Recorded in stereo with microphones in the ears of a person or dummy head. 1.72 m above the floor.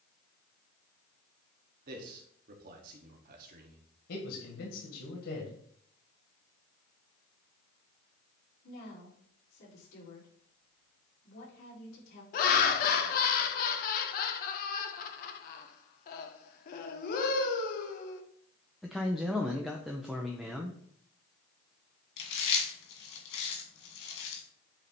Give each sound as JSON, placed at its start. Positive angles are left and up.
{"t": 1.9, "sound": "a man speaking", "side_deg": -50, "distance_m": 1.2}
{"t": 4.1, "sound": "a man speaking", "side_deg": 80, "distance_m": 1.9}
{"t": 8.6, "sound": "a woman speaking", "side_deg": 70, "distance_m": 3.5}
{"t": 12.3, "sound": "laughter", "side_deg": 55, "distance_m": 0.9}
{"t": 18.8, "sound": "a man speaking", "side_deg": 0, "distance_m": 0.5}
{"t": 22.2, "sound": "chewing", "side_deg": 85, "distance_m": 2.5}